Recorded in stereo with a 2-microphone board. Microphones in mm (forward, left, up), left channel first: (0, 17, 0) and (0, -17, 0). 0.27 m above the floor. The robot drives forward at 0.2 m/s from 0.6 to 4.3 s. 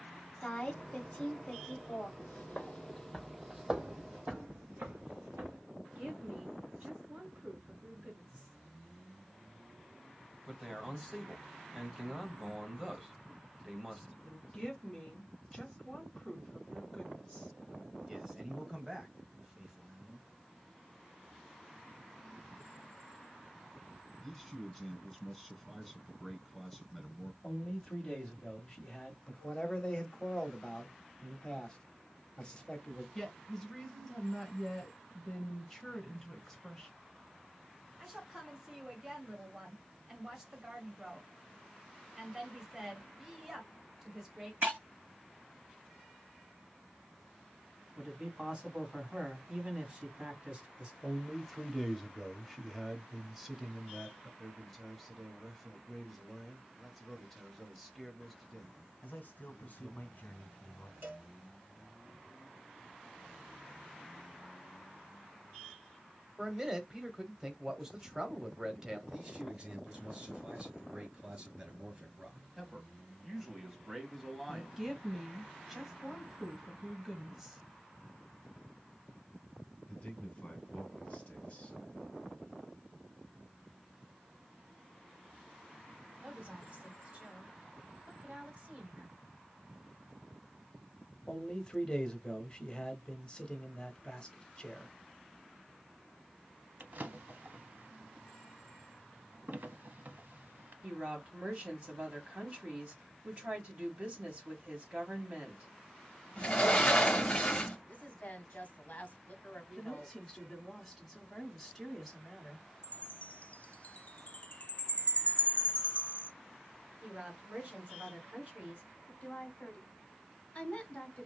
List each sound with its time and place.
0.4 s a woman speaking: 35° left (ahead or behind), 1.5 m
2.2 s footsteps: 60° left (ahead or behind), 0.8 m; by 5.6 s 70° right (ahead or behind), 1.7 m
5.7 s a woman speaking: 50° right (ahead or behind), 1.8 m
10.5 s a man speaking: 20° right (ahead or behind), 1.5 m
14.2 s a woman speaking: 5° left (ahead or behind), 1.3 m
18.1 s a man speaking: 15° right (ahead or behind), 1.6 m
24.2 s a man speaking: centre (ahead or behind), 1.2 m
27.4 s a man speaking: centre (ahead or behind), 1.9 m
29.3 s a man speaking: 20° left (ahead or behind), 1.2 m
33.1 s a woman speaking: 10° left (ahead or behind), 1.3 m
38.0 s a woman speaking: 20° right (ahead or behind), 1.3 m
44.6 s breaking glass: 70° right (ahead or behind), 2.5 m
48.0 s a man speaking: 35° right (ahead or behind), 1.8 m
51.0 s a man speaking: 15° right (ahead or behind), 1.0 m
54.4 s a man speaking: 5° right (ahead or behind), 1.1 m
59.0 s a man speaking: 50° left (ahead or behind), 1.5 m
61.0 s a cowbell: 70° right (ahead or behind), 1.4 m
66.4 s a man speaking: 20° right (ahead or behind), 0.9 m
69.1 s a man speaking: 25° right (ahead or behind), 1.9 m
72.6 s a man speaking: 10° right (ahead or behind), 1.4 m
74.5 s a woman speaking: 15° right (ahead or behind), 1.4 m
79.9 s a man speaking: 35° left (ahead or behind), 1.8 m
86.2 s a woman speaking: 45° right (ahead or behind), 2.0 m
91.3 s a man speaking: 20° left (ahead or behind), 1.0 m
96.8 s a drawer: 65° right (ahead or behind), 0.6 m
100.8 s a woman speaking: 50° right (ahead or behind), 1.9 m
106.4 s a sliding door: 25° left (ahead or behind), 0.9 m
107.9 s a woman speaking: 50° left (ahead or behind), 1.4 m
109.8 s a woman speaking: 5° right (ahead or behind), 1.9 m
112.8 s a chime: 40° left (ahead or behind), 0.5 m
117.0 s a woman speaking: 55° right (ahead or behind), 2.5 m
119.2 s a woman speaking: 35° left (ahead or behind), 1.6 m